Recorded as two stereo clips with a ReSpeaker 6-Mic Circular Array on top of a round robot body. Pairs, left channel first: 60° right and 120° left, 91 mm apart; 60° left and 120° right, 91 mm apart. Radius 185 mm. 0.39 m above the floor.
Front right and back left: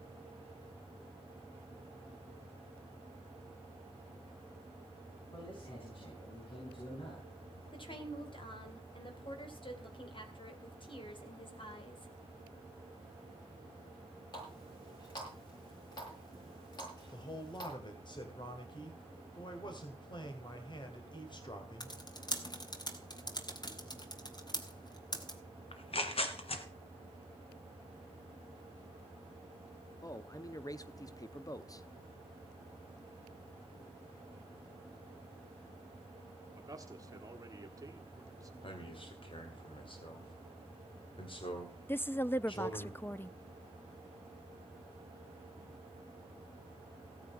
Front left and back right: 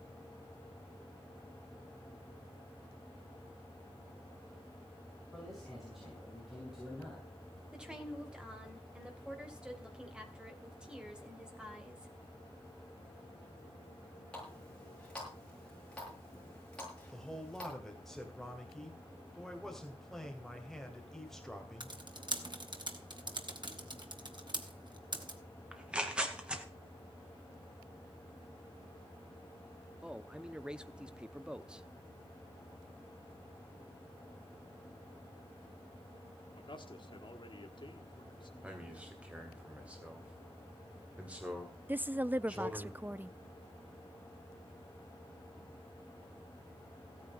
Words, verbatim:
From this antechamber, we came to another. The train moved on, and the porter stood looking after it with tears in his eyes. The whole lot of it, said Ronicky, though I wasn't playing my hand at eavesdropping. Oh, I mean a race with these paper boats. Augustus had already obtained yours. I'm used to caring for myself. And so... This is a LibriVox recording.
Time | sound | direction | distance
5.3 | a man speaking | 35° right | 6.5 m
7.7 | a woman speaking | 40° right | 3 m
14.3 | a running tap | 20° right | 8 m
17.1 | a man speaking | 25° right | 2.5 m
21.8 | typing on a keyboard | 95° right | 2.5 m
25.7 | tearing paper | 40° right | 1.7 m
30.0 | a man speaking | 45° right | 0.9 m
36.6 | a man speaking | 75° left | 1.8 m
38.6 | a man speaking | 45° right | 2.5 m
41.9 | a woman speaking | 80° right | 0.8 m